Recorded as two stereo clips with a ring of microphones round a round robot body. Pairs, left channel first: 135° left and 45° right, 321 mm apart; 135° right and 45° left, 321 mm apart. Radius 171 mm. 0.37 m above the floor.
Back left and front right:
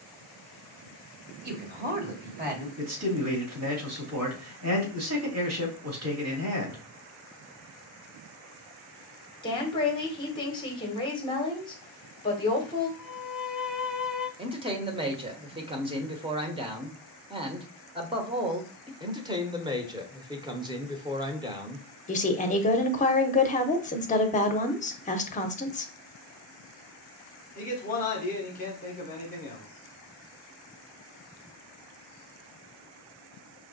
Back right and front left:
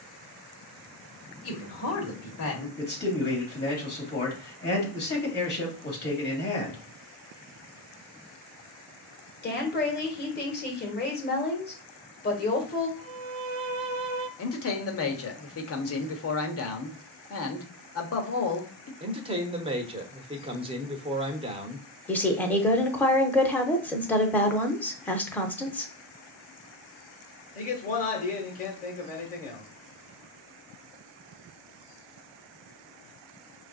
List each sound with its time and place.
1.4 s a man speaking: 100° right, 1.5 m
2.8 s a man speaking: 80° right, 2 m
9.4 s a woman speaking: 160° right, 1.6 m
13.0 s a violin: 45° left, 0.6 m
14.4 s a man speaking: 115° right, 1.1 m
19.0 s a man speaking: 5° left, 0.8 m
22.1 s a woman speaking: 150° left, 0.8 m
27.6 s a man speaking: straight behind, 1.3 m